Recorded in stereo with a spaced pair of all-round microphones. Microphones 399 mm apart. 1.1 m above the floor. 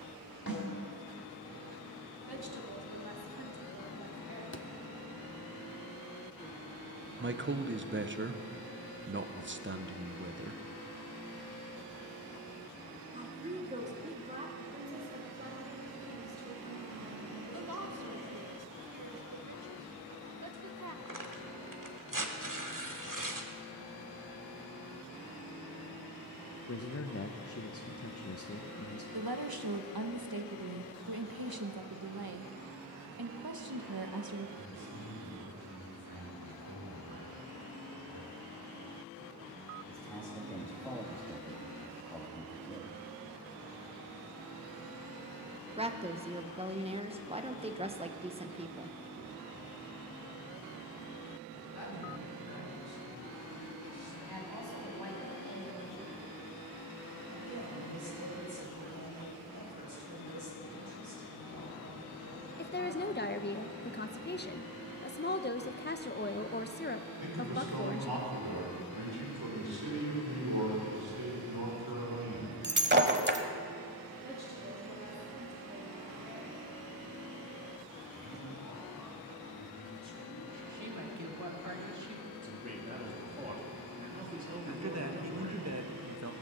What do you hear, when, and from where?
0.5 s a snare drum: 35° left (ahead or behind), 3.5 m
2.3 s a woman speaking: 65° right (ahead or behind), 2.0 m
4.5 s a thud: 30° left (ahead or behind), 0.7 m
7.2 s a man speaking: 30° right (ahead or behind), 0.7 m
13.1 s a woman speaking: 15° right (ahead or behind), 1.7 m
14.6 s a woman speaking: 25° right (ahead or behind), 4 m
17.5 s a woman speaking: 50° right (ahead or behind), 1.0 m
21.1 s tearing paper: 55° right (ahead or behind), 1.2 m
26.7 s a man speaking: 35° left (ahead or behind), 0.6 m
29.1 s a woman speaking: 65° right (ahead or behind), 1.1 m
34.6 s a man speaking: 75° right (ahead or behind), 4 m
39.9 s a man speaking: 5° left (ahead or behind), 1.8 m
45.8 s a woman speaking: 15° right (ahead or behind), 0.9 m
51.7 s a woman speaking: 40° right (ahead or behind), 5 m
54.3 s a woman speaking: 85° right, 4 m
57.3 s a woman speaking: 50° right (ahead or behind), 5 m
62.6 s a woman speaking: 25° left (ahead or behind), 0.7 m
67.2 s a man speaking: 65° right (ahead or behind), 4.5 m
72.6 s breaking glass: 25° right (ahead or behind), 1.0 m
74.2 s a woman speaking: 25° right (ahead or behind), 2.5 m
78.1 s a man speaking: 55° left (ahead or behind), 2.5 m
80.7 s a woman speaking: 45° right (ahead or behind), 2.5 m
82.4 s a man speaking: 20° right (ahead or behind), 2.5 m
84.7 s a man speaking: 40° right (ahead or behind), 1.0 m